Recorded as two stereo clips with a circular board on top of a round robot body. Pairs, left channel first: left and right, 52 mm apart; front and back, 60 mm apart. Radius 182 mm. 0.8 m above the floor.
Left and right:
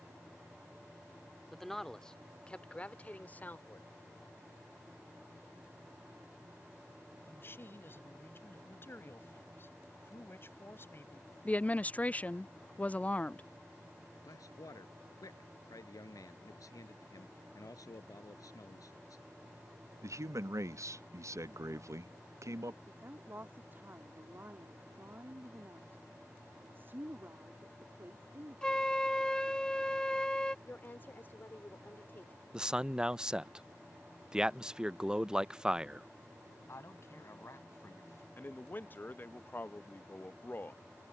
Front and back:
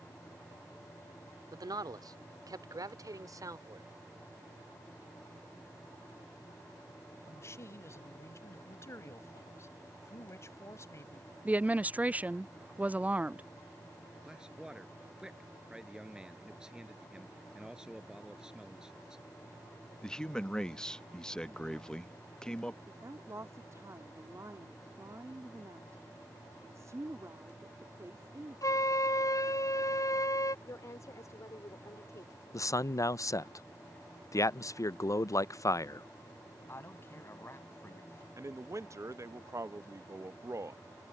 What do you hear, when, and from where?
1.5 s a man speaking: straight behind; by 3.9 s 150° left
7.3 s a man speaking: 45° left
11.4 s a woman speaking: 135° left
14.2 s a man speaking: 100° left
20.0 s a man speaking: 80° right
22.9 s a woman speaking: 140° right
28.6 s a flute: 15° left
30.6 s a woman speaking: 35° left
32.5 s a man speaking: 15° right
36.7 s a man speaking: 50° left
38.4 s a man speaking: 145° left